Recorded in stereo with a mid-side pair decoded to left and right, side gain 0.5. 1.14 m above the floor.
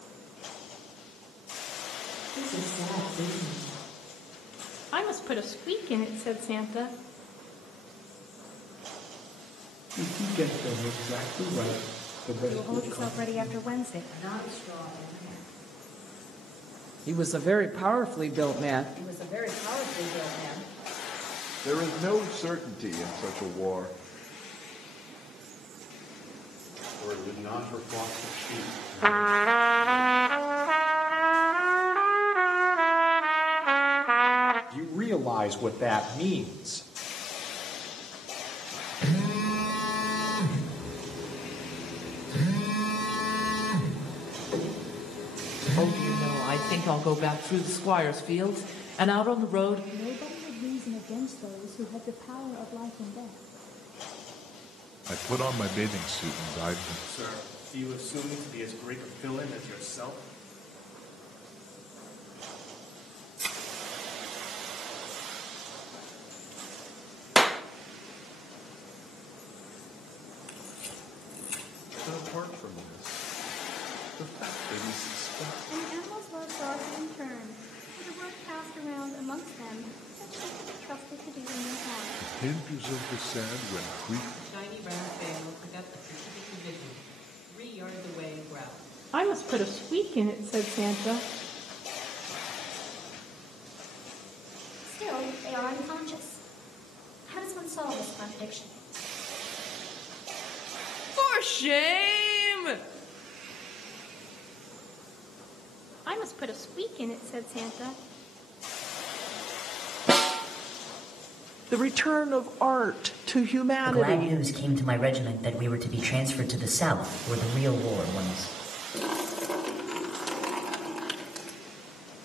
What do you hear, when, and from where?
2.3 s a woman speaking: 65° left, 4 m
4.9 s a woman speaking: 70° left, 1.2 m
10.0 s a man speaking: 30° left, 2.5 m
12.5 s a woman speaking: 45° left, 1.2 m
14.1 s a woman speaking: 70° left, 6 m
17.1 s a woman speaking: 35° right, 0.8 m
18.9 s a woman speaking: 60° left, 4 m
21.6 s a man speaking: 15° left, 1.1 m
27.0 s a man speaking: 55° left, 3 m
29.0 s a trumpet: 25° right, 0.5 m
34.7 s a man speaking: 15° left, 1.5 m
39.0 s a phone buzzing: 55° left, 4 m
45.8 s a woman speaking: 60° left, 1.3 m
49.9 s a woman speaking: 45° left, 1.0 m
55.1 s a man speaking: 20° right, 0.6 m
57.1 s a man speaking: 55° left, 2.5 m
63.4 s a thud: 35° right, 2 m
67.3 s a clap: 15° right, 0.7 m
70.5 s a camera shutter: 60° left, 4.5 m
72.1 s a man speaking: 65° left, 1.4 m
75.7 s a woman speaking: 10° left, 2.5 m
82.2 s a man speaking: 35° left, 0.7 m
84.3 s a man speaking: 60° left, 4 m
89.1 s a woman speaking: 30° right, 0.9 m
94.9 s a woman speaking: 55° left, 3.5 m
101.2 s a shout: 50° left, 0.7 m
106.1 s a woman speaking: 10° left, 1.2 m
110.1 s a snare drum: 25° right, 1.4 m
111.7 s a woman speaking: 25° right, 0.6 m
113.8 s a man speaking: 20° right, 3 m
118.9 s a splash: 5° left, 2.5 m